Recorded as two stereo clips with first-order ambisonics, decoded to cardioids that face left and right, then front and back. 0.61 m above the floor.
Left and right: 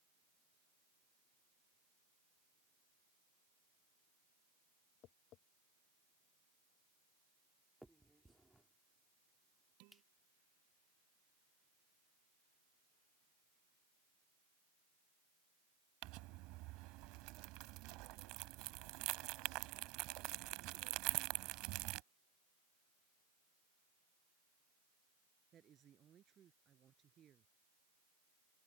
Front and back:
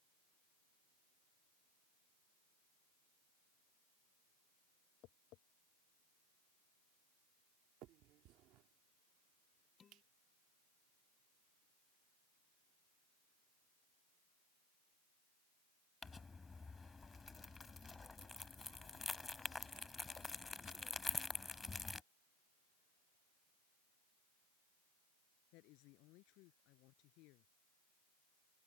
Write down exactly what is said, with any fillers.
That is the only truth I want to hear.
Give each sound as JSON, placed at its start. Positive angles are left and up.
{"t": 5.0, "sound": "tapping", "azimuth_deg": 40}
{"t": 7.8, "sound": "a finger snap", "azimuth_deg": -175}
{"t": 9.8, "sound": "dishes clattering", "azimuth_deg": -70}
{"t": 16.0, "sound": "crumpling", "azimuth_deg": -75}
{"t": 25.5, "sound": "a woman speaking", "azimuth_deg": -30}